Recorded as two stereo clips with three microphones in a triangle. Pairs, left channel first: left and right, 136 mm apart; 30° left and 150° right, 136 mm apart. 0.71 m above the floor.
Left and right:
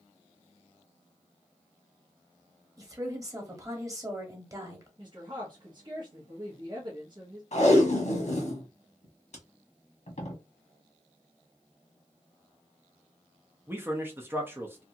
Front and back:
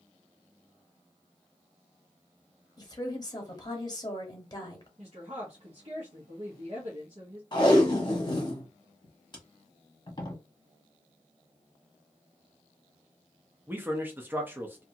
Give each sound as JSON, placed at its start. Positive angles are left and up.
{"t": 2.8, "sound": "a woman speaking", "azimuth_deg": -30, "distance_m": 1.1}
{"t": 5.0, "sound": "a woman speaking", "azimuth_deg": -135, "distance_m": 0.8}
{"t": 7.5, "sound": "tape being pulled", "azimuth_deg": 80, "distance_m": 1.1}
{"t": 13.7, "sound": "a man speaking", "azimuth_deg": -115, "distance_m": 0.7}